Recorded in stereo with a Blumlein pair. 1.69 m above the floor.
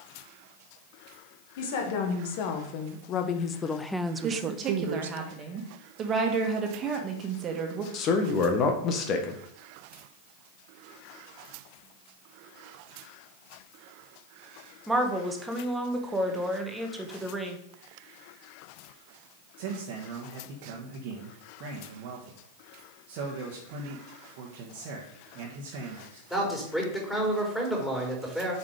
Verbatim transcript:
He sat down himself and rubbing his little hands with short fingers. This particular happening, the rider had apparently considered... Sir, you are not mistaken. Marvel was coming along the corridor in answer to the ring. Since then, Rome had become again grand and wealthy. So there was plenty for Genseric and his family. Thou didst break the crown of a friend of mine at the fair.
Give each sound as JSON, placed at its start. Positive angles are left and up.
{"t": 1.6, "sound": "a woman speaking", "azimuth_deg": 55, "distance_m": 2.0}
{"t": 4.2, "sound": "a woman speaking", "azimuth_deg": -25, "distance_m": 1.9}
{"t": 7.9, "sound": "a man speaking", "azimuth_deg": 35, "distance_m": 1.5}
{"t": 14.9, "sound": "a woman speaking", "azimuth_deg": -10, "distance_m": 1.6}
{"t": 19.6, "sound": "a man speaking", "azimuth_deg": -45, "distance_m": 1.5}
{"t": 26.3, "sound": "a man speaking", "azimuth_deg": 5, "distance_m": 4.5}